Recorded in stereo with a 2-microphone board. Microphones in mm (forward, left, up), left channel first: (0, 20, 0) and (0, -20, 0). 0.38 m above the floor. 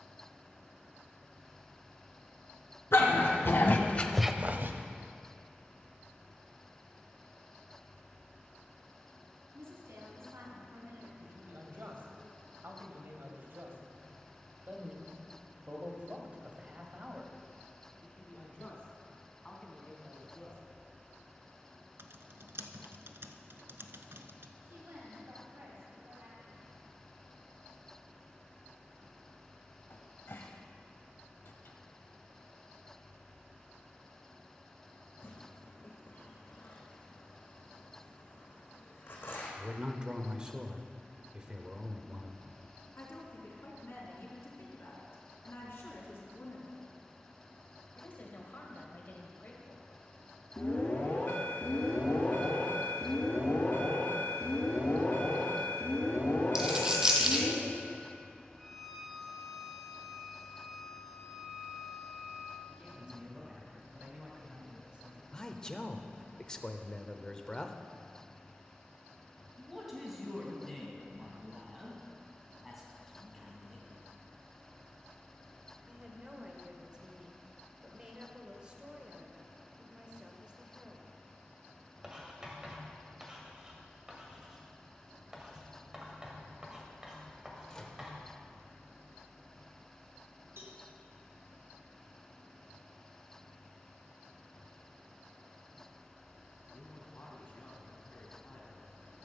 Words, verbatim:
Missus Dale was silent for a minute or two. Unjust. How can you name others just? Then you total drunk after half hour. It can be unjust. How can you name others just? She glanced at Doctor Price before acting. I would not draw my sword if there were only one. I don't think it quite manly even to think about it, and I'm sure it isn't womanly. It isn't no harm done by getting ungrateful. I gave them to me to look at, but I knew I could not do it, so I took them. By Jove! Exclaimed Ned under his breath. What is your name, my lad? Ask Pattern kindly. I had no idea of its meaning, but made up a little story out of it, with myself as the heroine. Newborn's body was young, but very pliable.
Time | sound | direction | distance
2.9 | a dog barking | 70° left (ahead or behind) | 2 m
9.5 | a woman speaking | 70° right (ahead or behind) | 3 m
11.2 | a man speaking | 55° right (ahead or behind) | 2 m
14.7 | a man speaking | 35° right (ahead or behind) | 1.5 m
18.0 | a man speaking | 20° left (ahead or behind) | 2.5 m
22.0 | typing on a keyboard | 75° right (ahead or behind) | 0.7 m
24.6 | a woman speaking | 60° right (ahead or behind) | 3 m
29.9 | a cupboard door | 65° left (ahead or behind) | 1.0 m
35.2 | tearing paper | 65° left (ahead or behind) | 3.5 m
39.6 | a man speaking | 20° right (ahead or behind) | 0.9 m
43.0 | a woman speaking | 65° left (ahead or behind) | 3.5 m
48.0 | a woman speaking | 50° left (ahead or behind) | 2 m
50.6 | an alarm | 55° left (ahead or behind) | 2 m
56.5 | a dropped coin | 15° right (ahead or behind) | 1.6 m
58.6 | a violin | centre (ahead or behind) | 1.9 m
62.7 | a man speaking | 20° right (ahead or behind) | 3 m
65.3 | a man speaking | 20° left (ahead or behind) | 0.8 m
69.6 | a man speaking | 5° right (ahead or behind) | 3.5 m
75.9 | a woman speaking | 20° right (ahead or behind) | 1.3 m
82.0 | writing | 20° right (ahead or behind) | 2 m
87.7 | a microwave | 15° left (ahead or behind) | 1.1 m
90.6 | a cowbell | 70° right (ahead or behind) | 1.6 m
96.7 | a man speaking | 55° left (ahead or behind) | 3 m